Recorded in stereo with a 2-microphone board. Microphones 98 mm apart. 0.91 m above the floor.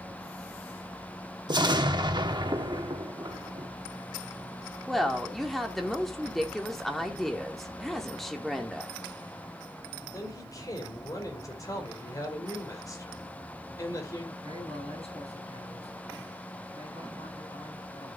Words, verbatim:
Well, you have the most ridiculous ideas, hasn't she, Brenda? Then he came running to tell me he had a new master, and that he...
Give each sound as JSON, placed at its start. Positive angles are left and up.
{"t": 1.5, "sound": "an explosion", "side_deg": -45, "distance_m": 1.5}
{"t": 4.9, "sound": "a woman speaking", "side_deg": 0, "distance_m": 2.0}
{"t": 10.1, "sound": "a man speaking", "side_deg": 35, "distance_m": 4.0}
{"t": 14.4, "sound": "a man speaking", "side_deg": 75, "distance_m": 9.0}